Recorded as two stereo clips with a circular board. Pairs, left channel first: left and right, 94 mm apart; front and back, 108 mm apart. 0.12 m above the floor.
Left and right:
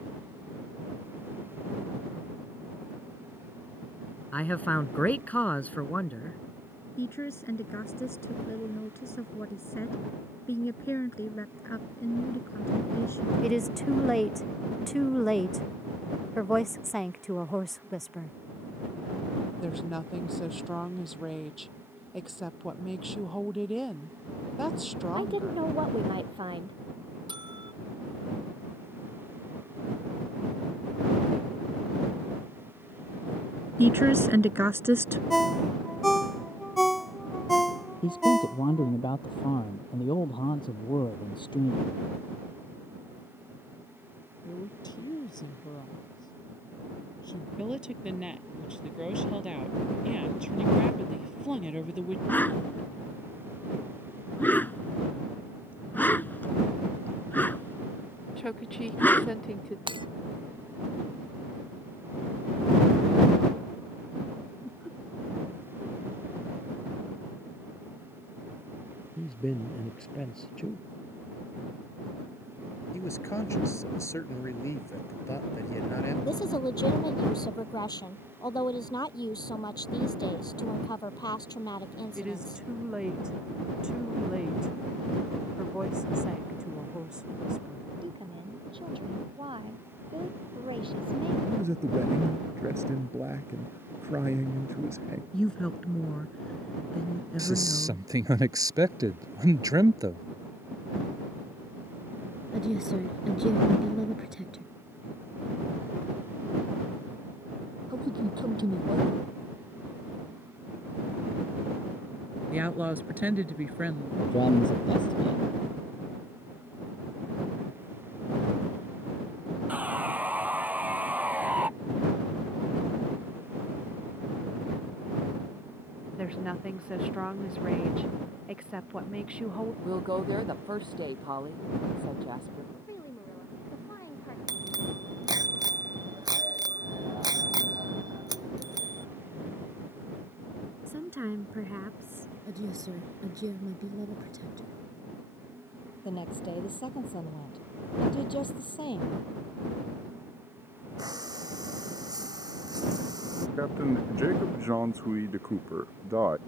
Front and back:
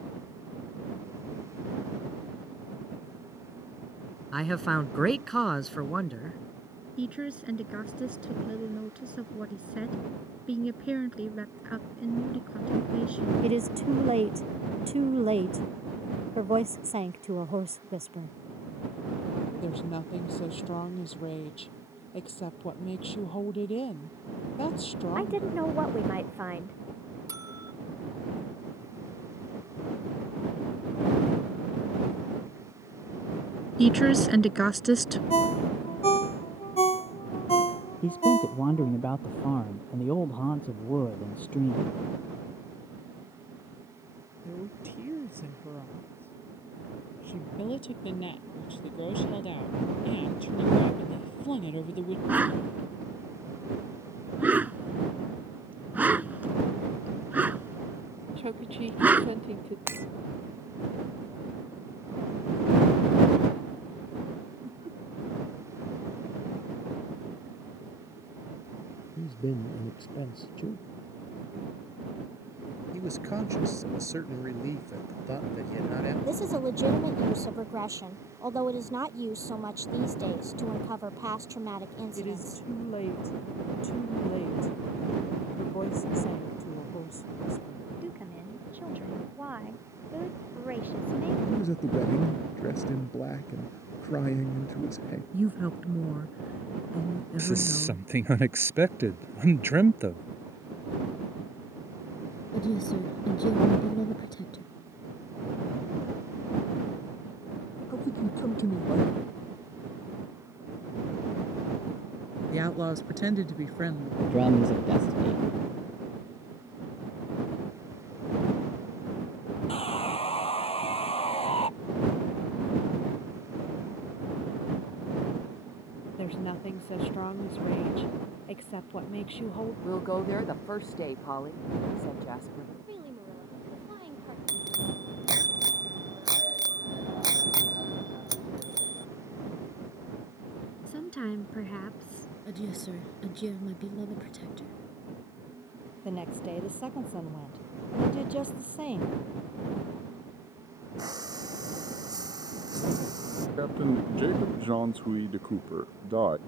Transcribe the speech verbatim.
I have found great cause for wonder. Beatrice and Augustus took little notice of what he said, being apparently wrapped up in moody contemplation. It is too late, too late. Her voice sank to a hoarse whisper. There's nothing so strong as rage, except what makes you hold it in. That's strong. I didn't know what we might find. Beatrice and Augustus took... We spent it wandering about the farm and the old haunts of wood and stream. There were tears in her eyes. She billeted the net which the Grosh held out and, turning rapidly, flung it over the wooden floor. Chokichi consenting to... He's been an expense, too. He was conscious of a certain relief at the thought that he had not entered. This is a legitimate use of regression, although it is not used so much these days to uncover past traumatic incidents. It is too late, too late. Her voice sank to a hoarse whisper. Do come in, children. Why? Good gracious me. He was at the wedding, dressed in black and crying into his head. You've helped more than you ever know. This is something unexpected, undreamt of. Adieu, sir. Adieu, my beloved protector. How could you come to me like that? The outlaws pretended to be friendly. The drums of destiny. There's nothing so strong as rage, except what makes you hold... We'll go there the first day, Polly, said Jasper. Really, Marilla, the flying cart... Sometime, perhaps. Adieu, sir. Adieu, my beloved protector. The next day, the second son went. He did just the same. Captain Jacob John Tweed Cooper died.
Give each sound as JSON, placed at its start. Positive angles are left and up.
{"t": 4.3, "sound": "a man speaking", "azimuth_deg": 80}
{"t": 7.0, "sound": "a woman speaking", "azimuth_deg": 110}
{"t": 13.4, "sound": "a woman speaking", "azimuth_deg": 180}
{"t": 19.6, "sound": "a woman speaking", "azimuth_deg": -5}
{"t": 25.1, "sound": "a woman speaking", "azimuth_deg": -110}
{"t": 27.3, "sound": "a bell", "azimuth_deg": -120}
{"t": 33.8, "sound": "a woman speaking", "azimuth_deg": -90}
{"t": 35.3, "sound": "a ringtone", "azimuth_deg": 0}
{"t": 38.0, "sound": "a man speaking", "azimuth_deg": 75}
{"t": 44.5, "sound": "a woman speaking", "azimuth_deg": 115}
{"t": 47.6, "sound": "a woman speaking", "azimuth_deg": -10}
{"t": 52.3, "sound": "a whoosh", "azimuth_deg": 130}
{"t": 58.4, "sound": "a woman speaking", "azimuth_deg": 175}
{"t": 59.9, "sound": "breaking glass", "azimuth_deg": -110}
{"t": 64.6, "sound": "laughter", "azimuth_deg": 170}
{"t": 69.2, "sound": "a man speaking", "azimuth_deg": 10}
{"t": 72.9, "sound": "a man speaking", "azimuth_deg": 135}
{"t": 76.2, "sound": "a woman speaking", "azimuth_deg": 125}
{"t": 82.1, "sound": "a woman speaking", "azimuth_deg": -10}
{"t": 88.0, "sound": "a woman speaking", "azimuth_deg": -110}
{"t": 91.5, "sound": "a man speaking", "azimuth_deg": -45}
{"t": 95.3, "sound": "a woman speaking", "azimuth_deg": 150}
{"t": 97.4, "sound": "a man speaking", "azimuth_deg": -120}
{"t": 102.5, "sound": "a woman speaking", "azimuth_deg": -10}
{"t": 107.9, "sound": "a man speaking", "azimuth_deg": -60}
{"t": 112.5, "sound": "a woman speaking", "azimuth_deg": -150}
{"t": 114.2, "sound": "a man speaking", "azimuth_deg": 100}
{"t": 119.7, "sound": "sawing", "azimuth_deg": -20}
{"t": 126.2, "sound": "a woman speaking", "azimuth_deg": -15}
{"t": 129.8, "sound": "a woman speaking", "azimuth_deg": -55}
{"t": 132.7, "sound": "a woman speaking", "azimuth_deg": 145}
{"t": 134.5, "sound": "a bicycle bell", "azimuth_deg": -130}
{"t": 140.9, "sound": "a woman speaking", "azimuth_deg": -65}
{"t": 142.4, "sound": "a woman speaking", "azimuth_deg": -90}
{"t": 146.1, "sound": "a woman speaking", "azimuth_deg": 105}
{"t": 151.0, "sound": "breathing", "azimuth_deg": -130}
{"t": 153.6, "sound": "a man speaking", "azimuth_deg": -145}